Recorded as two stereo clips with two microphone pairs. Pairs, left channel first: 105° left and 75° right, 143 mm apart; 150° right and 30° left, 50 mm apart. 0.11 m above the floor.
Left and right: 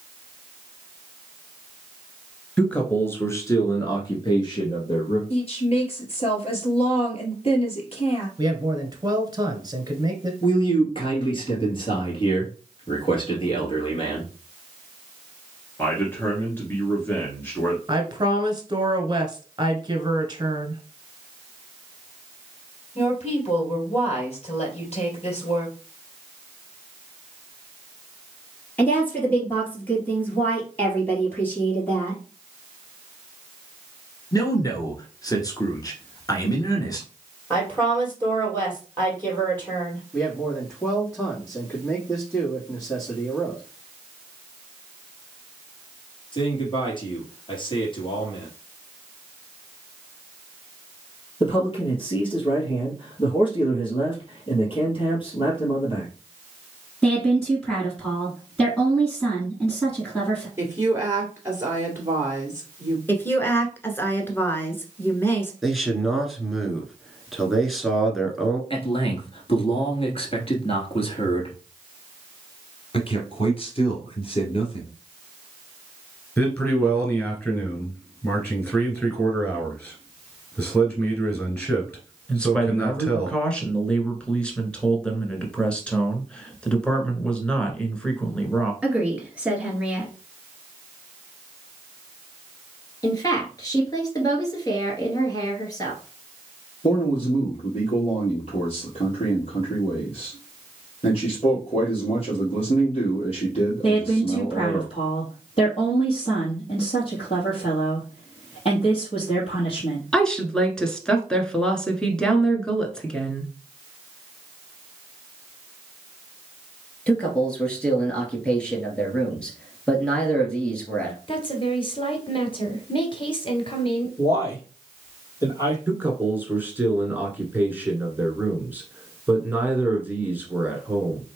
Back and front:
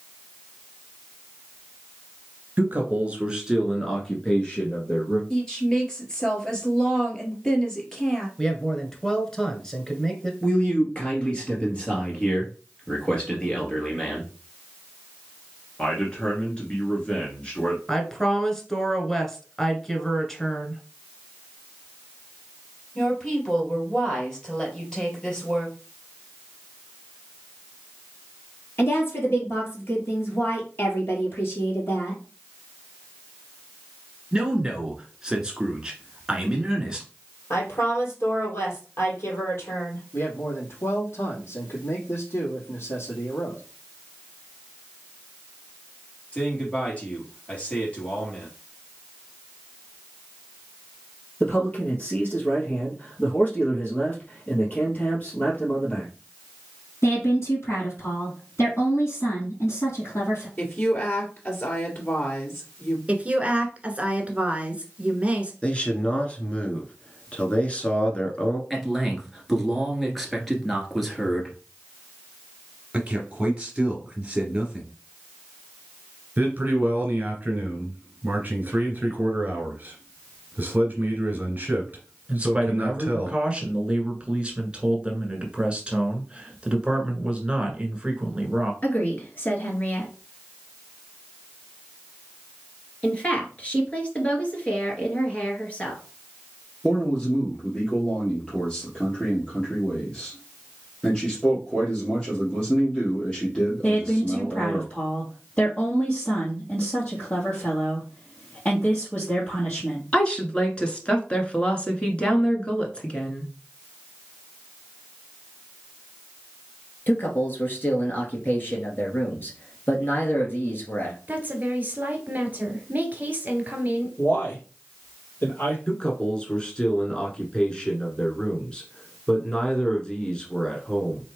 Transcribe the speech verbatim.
Two couples were still in occupation of their room. Each makes itself as long and thin as it can. We have more than twelve tons and could make the... Will you kindly step inside here? Requested the elderly man. I determined to be revenged. Or... I promised Dora West I'd give her a turn. Your people were wise to let you take this work. And as for the big box of good things, why, everybody appreciated that. No, no, said Scrooge. I am in earnest. I promised Dora West I'd give her a turn. We have more than twelve tons and could make this do if necessity arose. Saying goodbye to you, I say it to all men. The publican had seized his right hand, the horse dealer his left, and the Cantab slapped him on the back. They had been too proud of Paul, their only son, and such a clever fellow. If you act as I advise, you... If you act as I advise, you may... They should not move till they saw their own... At length, the long-expected knock was heard. I kept quite still and said nothing. Did pretty well in the afternoon, marching three and three-quarter hours. The sledge meter is unshipped. In spite of every caution the labor policeman told them in a depressed tone, the department was not infrequently robbed. Agreed, said Henriette. In fact, she placed the bogus affair in her hair herself. Lorna was moved with equal longing towards the country and country ways, and she spoke quite as much of the glistening dew as she did They had been too proud of Paul, their only son, and such a clever fellow. And this was their punishment. I should like to stuff their philosophy down their gullets again. Two couples were still in occupation of their rooms, but neither of these were at... That's a very slight matter. Make haste and come in. Why? And I... Two couples were still in occupation of their rooms, but neither of these were at home.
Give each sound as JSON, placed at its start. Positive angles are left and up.
{"t": 2.6, "sound": "a man speaking", "azimuth_deg": 25, "distance_m": 1.4}
{"t": 5.3, "sound": "a woman speaking", "azimuth_deg": 135, "distance_m": 2.0}
{"t": 8.4, "sound": "a man speaking", "azimuth_deg": -90, "distance_m": 1.4}
{"t": 10.4, "sound": "a man speaking", "azimuth_deg": 145, "distance_m": 2.0}
{"t": 15.8, "sound": "a man speaking", "azimuth_deg": 165, "distance_m": 1.6}
{"t": 17.9, "sound": "a woman speaking", "azimuth_deg": -80, "distance_m": 1.2}
{"t": 22.9, "sound": "a woman speaking", "azimuth_deg": 135, "distance_m": 3.0}
{"t": 28.8, "sound": "a woman speaking", "azimuth_deg": 180, "distance_m": 3.0}
{"t": 34.3, "sound": "a man speaking", "azimuth_deg": 85, "distance_m": 1.3}
{"t": 37.5, "sound": "a woman speaking", "azimuth_deg": 180, "distance_m": 3.0}
{"t": 40.1, "sound": "a man speaking", "azimuth_deg": 180, "distance_m": 2.5}
{"t": 46.3, "sound": "a man speaking", "azimuth_deg": 150, "distance_m": 2.5}
{"t": 51.4, "sound": "a man speaking", "azimuth_deg": 150, "distance_m": 2.5}
{"t": 57.0, "sound": "a woman speaking", "azimuth_deg": -170, "distance_m": 3.0}
{"t": 60.6, "sound": "a woman speaking", "azimuth_deg": -140, "distance_m": 2.0}
{"t": 63.1, "sound": "a woman speaking", "azimuth_deg": 50, "distance_m": 1.2}
{"t": 65.6, "sound": "a man speaking", "azimuth_deg": -165, "distance_m": 1.2}
{"t": 68.7, "sound": "a man speaking", "azimuth_deg": 120, "distance_m": 1.6}
{"t": 72.9, "sound": "a man speaking", "azimuth_deg": 85, "distance_m": 1.9}
{"t": 76.4, "sound": "a man speaking", "azimuth_deg": 40, "distance_m": 2.0}
{"t": 82.3, "sound": "a man speaking", "azimuth_deg": 35, "distance_m": 1.3}
{"t": 88.8, "sound": "a woman speaking", "azimuth_deg": -150, "distance_m": 1.8}
{"t": 93.0, "sound": "a woman speaking", "azimuth_deg": 155, "distance_m": 2.0}
{"t": 96.8, "sound": "a man speaking", "azimuth_deg": 135, "distance_m": 2.0}
{"t": 103.8, "sound": "a woman speaking", "azimuth_deg": 150, "distance_m": 2.5}
{"t": 110.1, "sound": "a woman speaking", "azimuth_deg": -175, "distance_m": 1.2}
{"t": 117.1, "sound": "a man speaking", "azimuth_deg": -175, "distance_m": 2.0}
{"t": 121.3, "sound": "a woman speaking", "azimuth_deg": 70, "distance_m": 1.6}
{"t": 124.2, "sound": "a man speaking", "azimuth_deg": 170, "distance_m": 2.5}
{"t": 125.9, "sound": "a man speaking", "azimuth_deg": -125, "distance_m": 1.3}